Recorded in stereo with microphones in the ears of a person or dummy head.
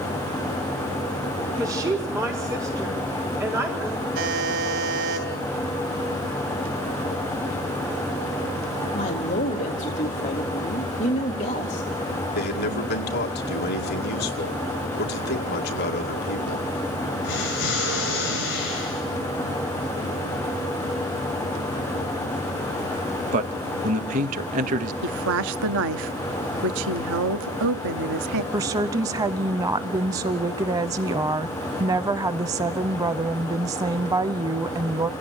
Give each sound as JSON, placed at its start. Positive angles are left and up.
{"t": 1.6, "sound": "a woman speaking", "side_deg": -20, "distance_m": 4.0}
{"t": 4.2, "sound": "a buzzer", "side_deg": -65, "distance_m": 3.5}
{"t": 8.9, "sound": "a woman speaking", "side_deg": 40, "distance_m": 3.5}
{"t": 12.3, "sound": "a man speaking", "side_deg": 60, "distance_m": 2.5}
{"t": 17.2, "sound": "an explosion", "side_deg": 70, "distance_m": 7.5}
{"t": 23.3, "sound": "a man speaking", "side_deg": -45, "distance_m": 0.9}
{"t": 25.0, "sound": "a woman speaking", "side_deg": -70, "distance_m": 0.6}
{"t": 28.5, "sound": "a woman speaking", "side_deg": -15, "distance_m": 0.7}